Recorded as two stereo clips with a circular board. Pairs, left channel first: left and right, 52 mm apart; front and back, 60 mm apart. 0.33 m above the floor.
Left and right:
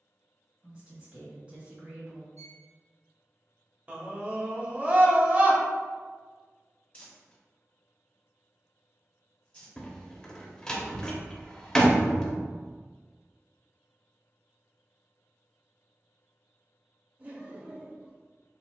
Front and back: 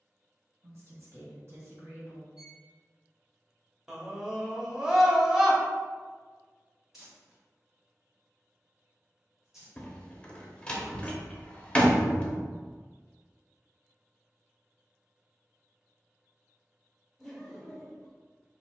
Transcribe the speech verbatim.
Winston stated, disagreeable. Oh!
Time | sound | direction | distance
0.6 | a woman speaking | 150° right | 1.8 m
2.4 | a violin | 100° left | 0.9 m
3.9 | a scream | 110° right | 0.9 m
6.9 | crumpling | 105° left | 1.4 m
9.8 | a door slam | 40° left | 0.6 m
17.2 | laughter | 80° right | 0.9 m